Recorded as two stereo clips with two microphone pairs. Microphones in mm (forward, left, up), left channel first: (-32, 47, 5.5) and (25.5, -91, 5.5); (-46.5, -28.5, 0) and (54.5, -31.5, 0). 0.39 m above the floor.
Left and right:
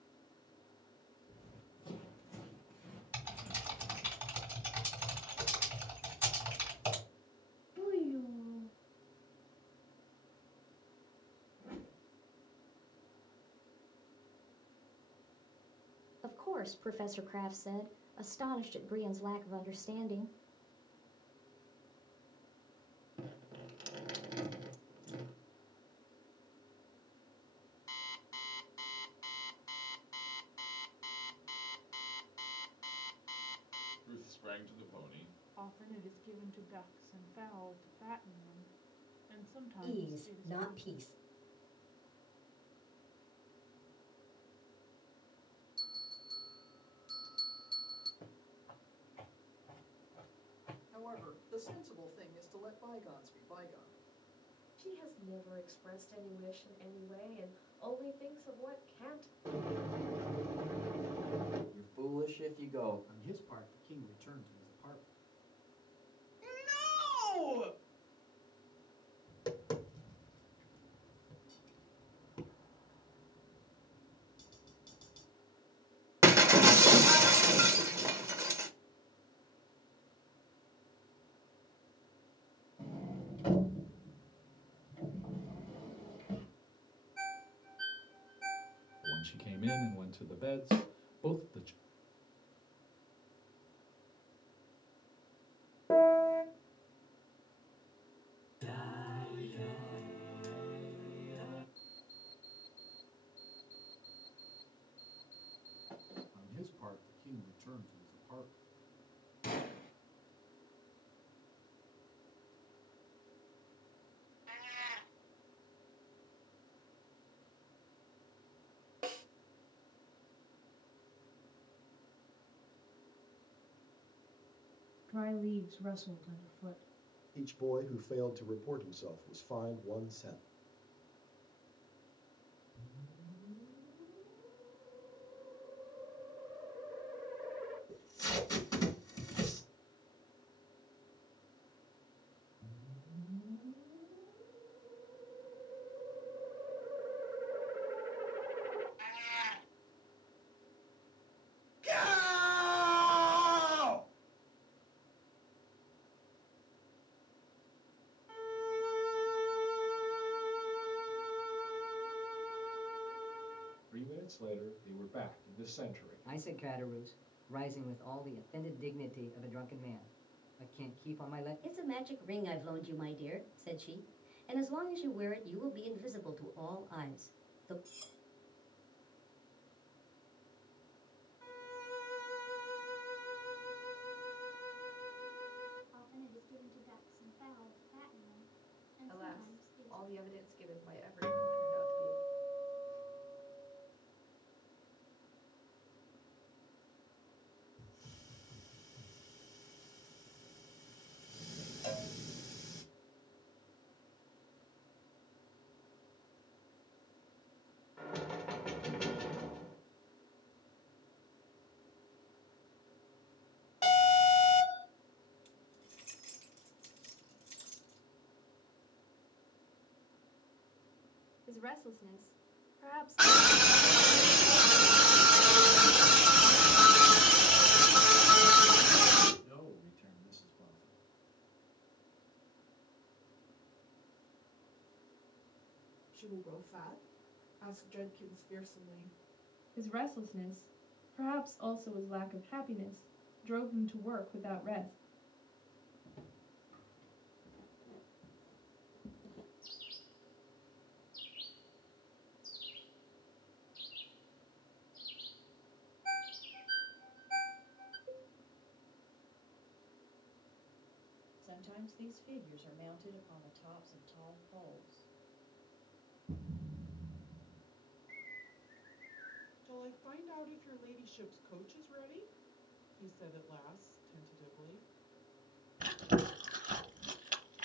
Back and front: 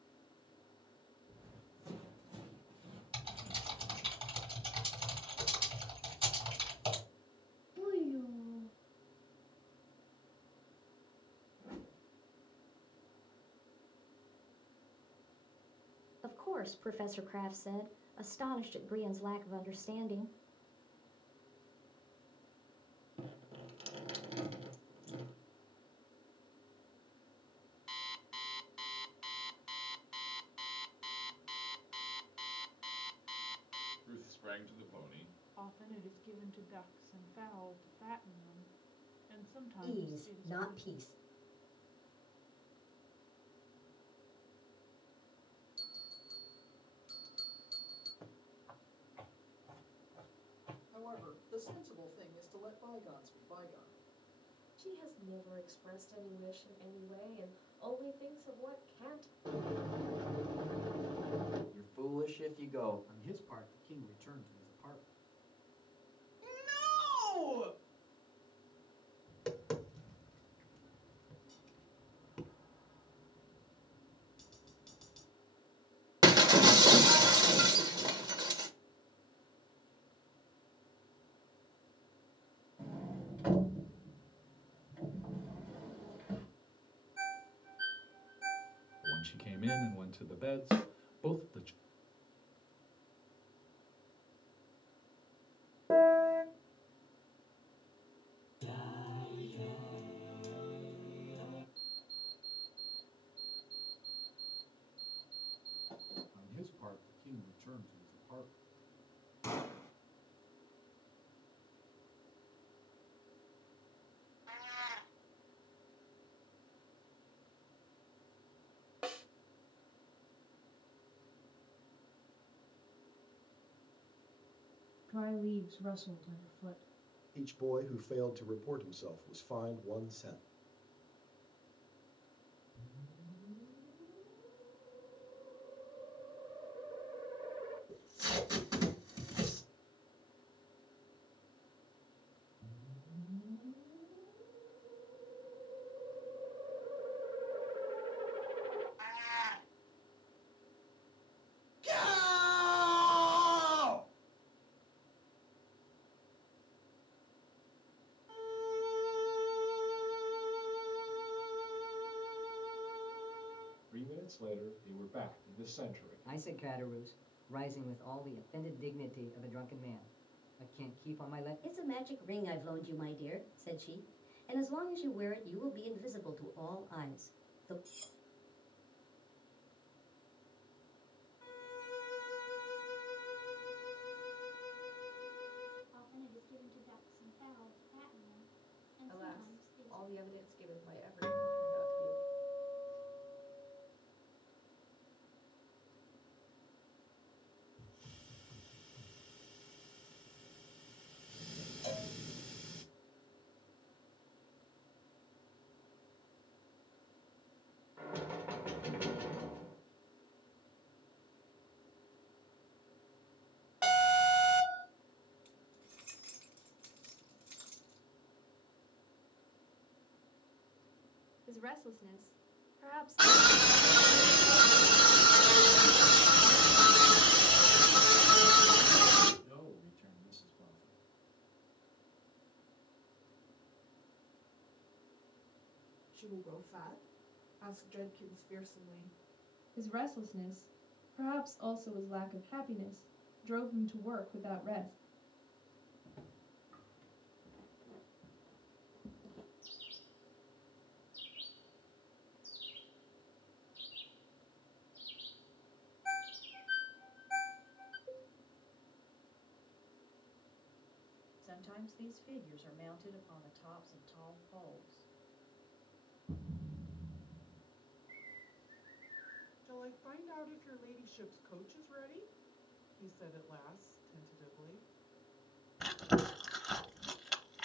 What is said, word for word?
Buyur. Of course, Professor Kraft said, astonished at Brienne's lack of understanding. Ruth sprang to the pony. Often it is given to ducks and fowl to fatten them, and sometimes ease, it is not peace. However, the sensible thing is to let bygones be bygones. She has never expressed any wish in any way and only thinks of what can't. You're foolish if you go. On his part, the king returned to his apartment. No! When she came in and went to the beds, both the On his part, the king returned to his apartment. Dry leaves rustled underfoot. Each boy who failed to report himself was fined one cent. Three minutes later, they were back in the century. I said Caderousse, rising with all the offended dignity of a drunken man. I can't keep on my leg. It's a magic ring I've loaned you, my dear, said she. And as long as you wear it, you will be invisible to all eyes. The Often it is given to ducks and fowl to fatten them. And alas, sometimes it is all the evidence given by everyone turned out to be his restlessness, perhaps. No, returned Missus Boffin. She will grow fat? Asked Jenkins fearsomely. His restlessness, perhaps also his lack of happiness, drove him to work without rest. Sometimes these figures are mounted upon the tops of tall poles. Shall I find out if your ladyship's coach is ready? He said at last, tentatively.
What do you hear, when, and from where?
1.3 s running footsteps: 70° left, 1.4 m; by 4.1 s 20° left, 2 m
3.1 s typing on a keyboard: 5° left, 2.5 m
7.8 s a child speaking: 40° left, 1.9 m
11.6 s a whoosh: 20° right, 1.4 m
16.2 s a woman speaking: 40° right, 0.9 m
23.2 s dripping: 10° right, 1.4 m
27.9 s an alarm clock: 105° left, 0.6 m
34.1 s a man speaking: 65° left, 2.0 m
35.6 s a woman speaking: 40° right, 0.8 m
39.8 s a woman speaking: 140° left, 1.6 m
45.8 s a bell: 10° right, 1.4 m
48.2 s footsteps: 95° left, 1.1 m; by 51.8 s 35° left, 2 m
50.9 s a woman speaking: 20° left, 2 m
54.8 s a woman speaking: 30° left, 2.5 m
59.5 s boiling: 5° right, 2.0 m
61.7 s a man speaking: 75° right, 1.0 m
63.1 s a man speaking: 65° left, 2.5 m
66.4 s a shout: 25° left, 2 m
69.3 s tapping: 100° left, 1.1 m
76.2 s breaking glass: 10° right, 0.7 m
82.8 s a sliding door: 70° left, 2.5 m
87.2 s a ringtone: 25° left, 0.9 m
89.0 s a man speaking: 110° left, 0.8 m
90.7 s a snare drum: 75° right, 0.8 m
95.9 s a piano: 45° left, 0.6 m
98.6 s singing: 170° right, 0.6 m
101.8 s an alarm clock: 10° left, 1.9 m
106.3 s a man speaking: straight ahead, 2.5 m
109.4 s a gunshot: 120° left, 0.6 m
114.5 s a cat meowing: 50° right, 0.7 m
119.0 s a snare drum: 80° right, 0.7 m
125.1 s a woman speaking: 5° right, 2.5 m
127.3 s a man speaking: 95° left, 1.0 m
132.8 s a whoosh: 20° left, 2.5 m
137.9 s tape being pulled: 50° left, 2.5 m
142.6 s a whoosh: straight ahead, 1.0 m
149.0 s a cat meowing: 55° right, 1.2 m
151.8 s a scream: 10° left, 2.5 m
158.3 s a violin: 5° left, 0.6 m
163.9 s a man speaking: 50° left, 2.5 m
166.2 s a man speaking: 170° left, 0.9 m
171.6 s a woman speaking: 140° right, 1.4 m
177.8 s cutlery clinking: 5° left, 2.5 m
181.4 s a violin: 170° left, 0.9 m
185.9 s a woman speaking: straight ahead, 2.5 m
189.1 s a woman speaking: 25° left, 2.5 m
191.2 s a guitar: 130° right, 0.6 m
197.8 s a hiss: 120° left, 1.0 m
201.8 s a cowbell: 170° left, 0.9 m
208.0 s knocking: 35° left, 1.2 m
213.8 s an alarm: 75° left, 2 m
215.4 s keys jangling: 70° left, 2.5 m
221.5 s a woman speaking: 55° left, 0.8 m
223.2 s a scream: 15° left, 2 m
229.4 s a man speaking: 50° left, 2.5 m
236.1 s a woman speaking: 50° left, 1.4 m
239.8 s a woman speaking: 35° left, 2 m
246.1 s footsteps: 70° left, 2.5 m; by 249.5 s 85° left, 0.5 m
249.6 s a bird: 110° left, 0.9 m
256.1 s a ringtone: 90° left, 0.7 m
258.1 s a cowbell: 70° right, 0.8 m
261.4 s a woman speaking: 100° right, 1.2 m
266.3 s a thud: 35° right, 0.7 m
268.1 s a bird: 45° left, 1.4 m
269.6 s a woman speaking: 125° left, 1.1 m
275.8 s chewing: 90° right, 0.7 m